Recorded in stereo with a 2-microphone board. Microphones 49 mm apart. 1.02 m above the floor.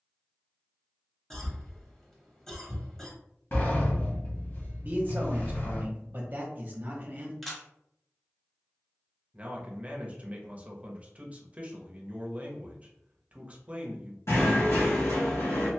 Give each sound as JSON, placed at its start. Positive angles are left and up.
{"t": 1.3, "sound": "a cough", "side_deg": 15, "distance_m": 0.8}
{"t": 3.5, "sound": "a sliding door", "side_deg": 45, "distance_m": 1.2}
{"t": 4.8, "sound": "a man speaking", "side_deg": -35, "distance_m": 0.7}
{"t": 7.4, "sound": "a camera shutter", "side_deg": 5, "distance_m": 0.9}
{"t": 9.3, "sound": "a man speaking", "side_deg": -25, "distance_m": 0.7}
{"t": 14.3, "sound": "knocking", "side_deg": 55, "distance_m": 0.9}